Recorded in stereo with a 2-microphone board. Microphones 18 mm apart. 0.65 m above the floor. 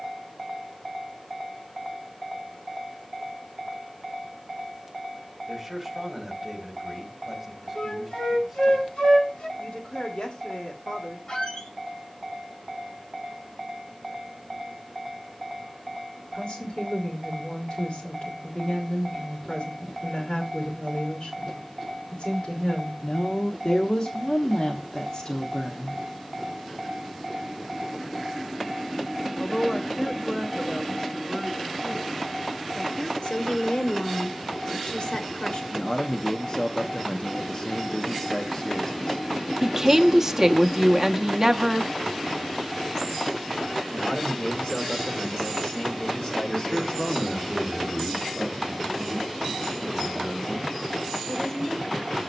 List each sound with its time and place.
5.5 s a man speaking: 10° right (ahead or behind), 2 m
7.8 s a flute: 65° left (ahead or behind), 3 m
9.6 s a woman speaking: 60° left (ahead or behind), 1.5 m
11.3 s a squeak: 45° left (ahead or behind), 0.9 m
16.3 s a woman speaking: 55° left (ahead or behind), 2.5 m
23.0 s a woman speaking: 55° left (ahead or behind), 0.8 m
29.4 s a woman speaking: 25° left (ahead or behind), 1.1 m
33.2 s a woman speaking: 65° left (ahead or behind), 1.2 m
35.7 s a man speaking: 30° left (ahead or behind), 0.6 m
39.6 s a woman speaking: 25° right (ahead or behind), 0.6 m
43.9 s a man speaking: 40° left (ahead or behind), 2 m
46.5 s a man speaking: 20° left (ahead or behind), 2 m
51.3 s a woman speaking: 25° left (ahead or behind), 1.4 m